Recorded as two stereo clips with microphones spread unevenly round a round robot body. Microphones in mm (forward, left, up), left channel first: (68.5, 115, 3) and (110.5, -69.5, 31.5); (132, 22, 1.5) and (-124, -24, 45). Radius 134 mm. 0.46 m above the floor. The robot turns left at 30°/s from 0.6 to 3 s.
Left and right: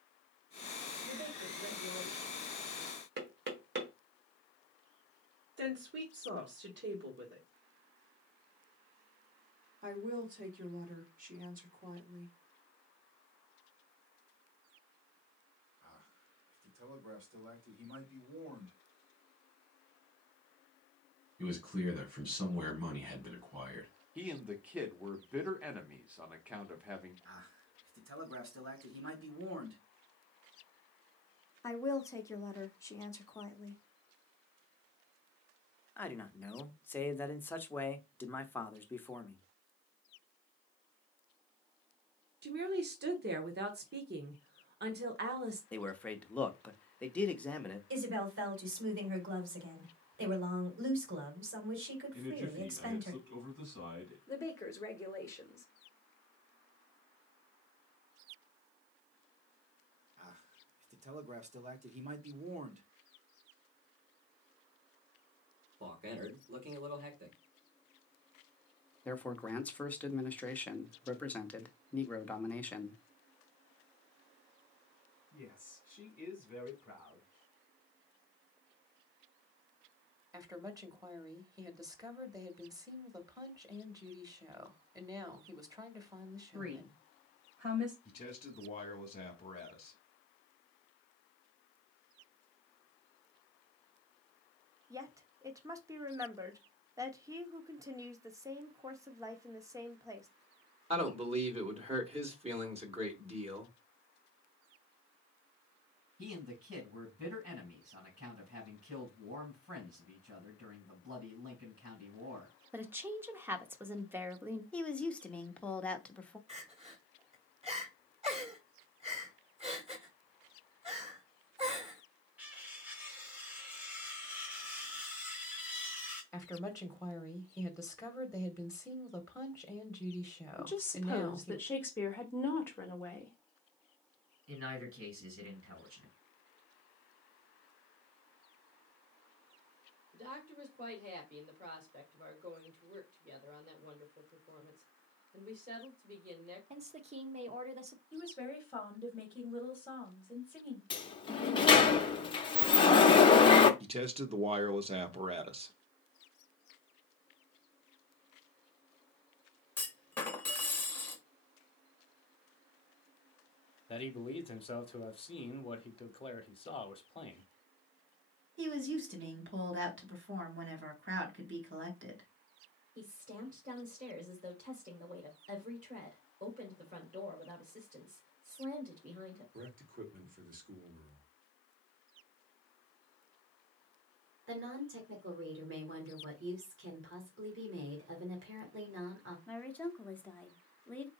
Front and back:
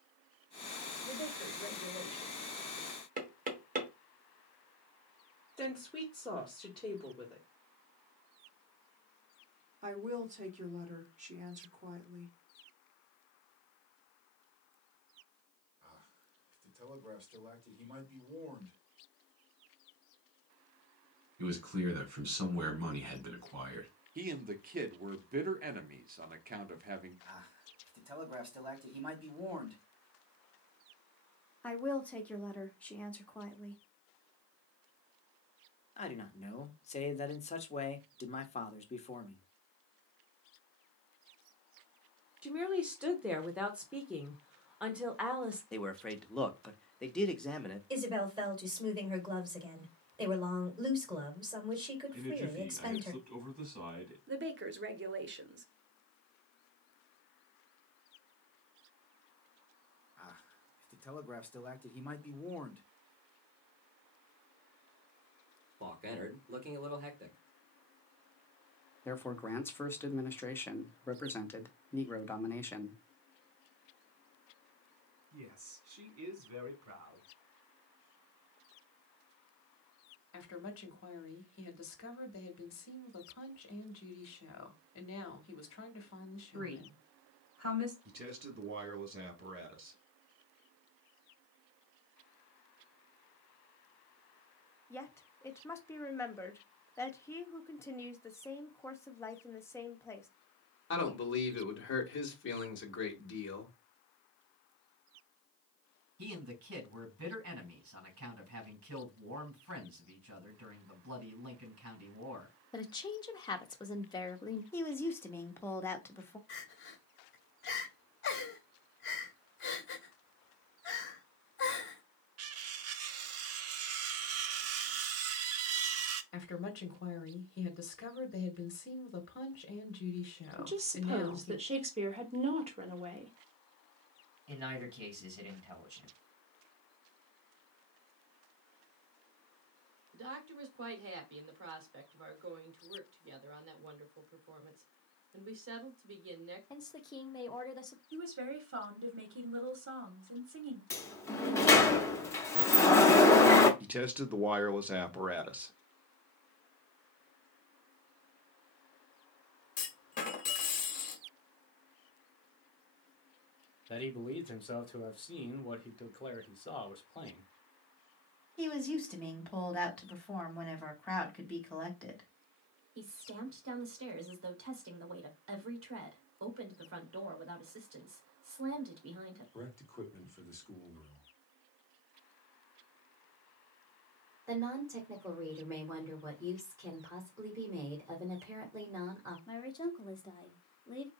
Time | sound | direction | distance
1.0 | a woman speaking | 60° right | 2 m
3.2 | knocking | 110° right | 1.0 m
5.6 | a woman speaking | 70° right | 1.7 m
9.8 | a woman speaking | 110° right | 1.3 m
15.8 | a man speaking | 95° right | 2.5 m
21.4 | a man speaking | 150° right | 2 m
24.1 | a man speaking | 170° right | 0.7 m
27.2 | a man speaking | 95° right | 2.5 m
31.6 | a woman speaking | 70° left | 0.9 m
36.0 | a man speaking | 40° left | 0.9 m
42.4 | a woman speaking | 75° right | 1.0 m
45.7 | a man speaking | 60° left | 0.7 m
47.9 | a woman speaking | 95° right | 2.5 m
52.1 | a man speaking | 110° right | 3 m
54.3 | a woman speaking | 160° left | 0.9 m
60.2 | a man speaking | 50° right | 0.8 m
65.8 | a man speaking | 115° right | 1.7 m
69.0 | a man speaking | 55° left | 0.7 m
75.3 | a man speaking | 160° right | 1.6 m
80.3 | a woman speaking | 5° right | 1.5 m
86.5 | a woman speaking | 135° right | 2 m
88.0 | a man speaking | 150° left | 1.1 m
94.9 | a woman speaking | 10° right | 0.9 m
100.9 | a man speaking | 20° right | 1.4 m
106.2 | a man speaking | 135° right | 3 m
112.7 | a woman speaking | 5° left | 0.8 m
114.7 | a woman speaking | 50° left | 0.7 m
116.5 | crying | 20° right | 1.7 m
122.4 | cutlery clinking | 165° right | 0.5 m
126.3 | a woman speaking | 25° left | 1.3 m
130.6 | a woman speaking | 135° left | 1.0 m
134.5 | a man speaking | 100° right | 3 m
140.1 | a woman speaking | 130° right | 1.7 m
146.7 | a woman speaking | 35° right | 0.8 m
148.1 | a woman speaking | 170° left | 1.1 m
150.9 | a sliding door | 70° left | 0.8 m
153.8 | a man speaking | 70° right | 0.7 m
159.8 | a clunk | 35° left | 1.1 m
163.9 | a man speaking | 65° left | 1.2 m
168.6 | a woman speaking | 70° right | 2 m
172.9 | a woman speaking | 130° right | 1.8 m
179.5 | a man speaking | 50° right | 1.6 m
184.5 | a woman speaking | 85° right | 2 m
189.5 | a woman speaking | 45° left | 1.0 m